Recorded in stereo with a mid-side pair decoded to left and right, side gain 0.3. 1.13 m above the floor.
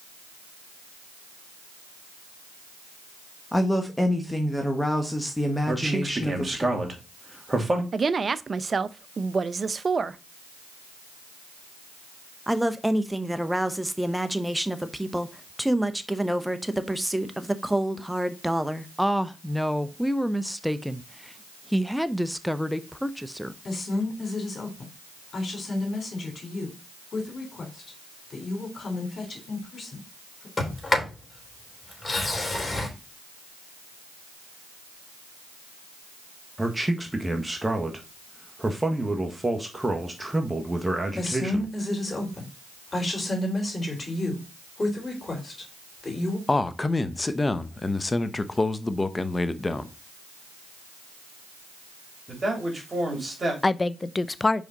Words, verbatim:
I love anything that arouses the imagination. Her cheeks became scarlet. Her fun. Again, I ask myself, what is this for? I love anything that arouses the imagination of a people too much given over to the pursuit of the cold, hard dollar. Ah, no, we were mistaken. He had discovered a purchaser. As soon as it is open, I shall send a messenger to you with a request that you will come and fetch it in person. Her cheeks became scarlet. Her funny little false curls trembled with her agitation. As soon as it is open, I shall send a messenger to you with a request that you will... Ah, come in, sit down. And the senator closed the book and laid it down. That that which forms step... I beg the Duke's pardon.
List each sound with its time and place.
3.5 s a woman speaking: 10° left, 1.4 m
5.7 s a man speaking: 25° right, 2.5 m
7.9 s a woman speaking: 45° right, 0.6 m
12.5 s a woman speaking: 5° right, 1.0 m
19.0 s a woman speaking: straight ahead, 0.7 m
23.6 s a woman speaking: 60° left, 3.5 m
30.6 s a sliding door: 35° left, 4 m
36.6 s a man speaking: 15° right, 1.5 m
41.2 s a woman speaking: 40° left, 4 m
46.5 s a man speaking: 30° left, 0.9 m
52.3 s a man speaking: 35° right, 3 m
53.6 s a woman speaking: 30° left, 0.6 m